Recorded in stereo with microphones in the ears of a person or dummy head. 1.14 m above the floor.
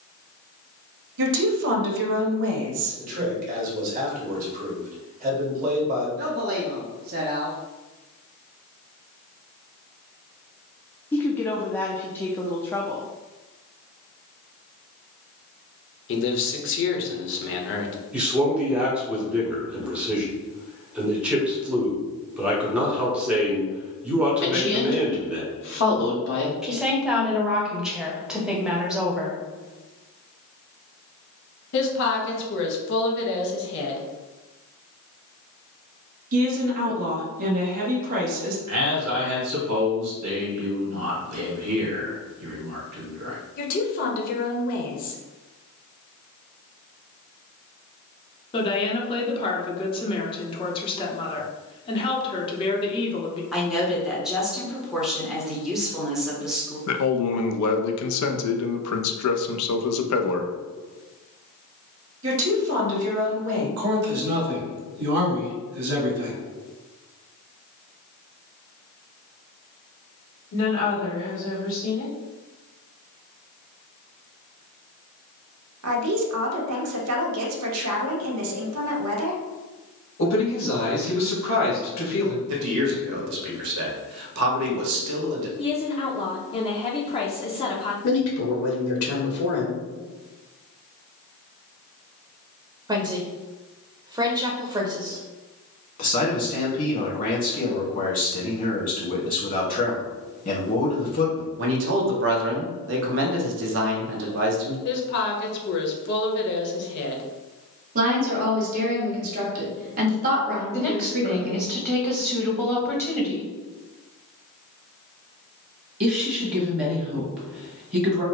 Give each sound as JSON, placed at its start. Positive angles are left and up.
{"t": 1.2, "sound": "a woman speaking", "side_deg": -65, "distance_m": 0.8}
{"t": 3.0, "sound": "a man speaking", "side_deg": -35, "distance_m": 1.6}
{"t": 6.2, "sound": "a man speaking", "side_deg": -40, "distance_m": 0.8}
{"t": 11.1, "sound": "a woman speaking", "side_deg": 10, "distance_m": 0.5}
{"t": 16.1, "sound": "a man speaking", "side_deg": 60, "distance_m": 1.0}
{"t": 18.1, "sound": "a man speaking", "side_deg": -5, "distance_m": 0.9}
{"t": 24.4, "sound": "a woman speaking", "side_deg": 60, "distance_m": 1.4}
{"t": 26.6, "sound": "a woman speaking", "side_deg": 0, "distance_m": 0.8}
{"t": 31.7, "sound": "a woman speaking", "side_deg": 60, "distance_m": 1.2}
{"t": 36.3, "sound": "a woman speaking", "side_deg": -40, "distance_m": 0.9}
{"t": 38.7, "sound": "a man speaking", "side_deg": -80, "distance_m": 1.6}
{"t": 43.6, "sound": "a woman speaking", "side_deg": 45, "distance_m": 1.0}
{"t": 48.5, "sound": "a woman speaking", "side_deg": 25, "distance_m": 0.8}
{"t": 53.5, "sound": "a woman speaking", "side_deg": 0, "distance_m": 0.9}
{"t": 56.9, "sound": "a man speaking", "side_deg": 85, "distance_m": 0.6}
{"t": 62.2, "sound": "a woman speaking", "side_deg": -35, "distance_m": 1.6}
{"t": 63.8, "sound": "a man speaking", "side_deg": -50, "distance_m": 1.7}
{"t": 70.5, "sound": "a woman speaking", "side_deg": 65, "distance_m": 2.0}
{"t": 75.8, "sound": "a woman speaking", "side_deg": -75, "distance_m": 1.1}
{"t": 80.2, "sound": "a man speaking", "side_deg": 70, "distance_m": 1.7}
{"t": 82.5, "sound": "a man speaking", "side_deg": -80, "distance_m": 1.2}
{"t": 85.6, "sound": "a woman speaking", "side_deg": 25, "distance_m": 0.7}
{"t": 88.0, "sound": "a man speaking", "side_deg": 70, "distance_m": 1.3}
{"t": 92.9, "sound": "a woman speaking", "side_deg": -20, "distance_m": 0.6}
{"t": 96.0, "sound": "a man speaking", "side_deg": 35, "distance_m": 1.6}
{"t": 101.6, "sound": "a man speaking", "side_deg": -55, "distance_m": 0.8}
{"t": 104.8, "sound": "a woman speaking", "side_deg": 55, "distance_m": 1.0}
{"t": 108.0, "sound": "a woman speaking", "side_deg": -40, "distance_m": 1.4}
{"t": 110.7, "sound": "a woman speaking", "side_deg": 10, "distance_m": 0.8}
{"t": 116.0, "sound": "a woman speaking", "side_deg": -15, "distance_m": 1.2}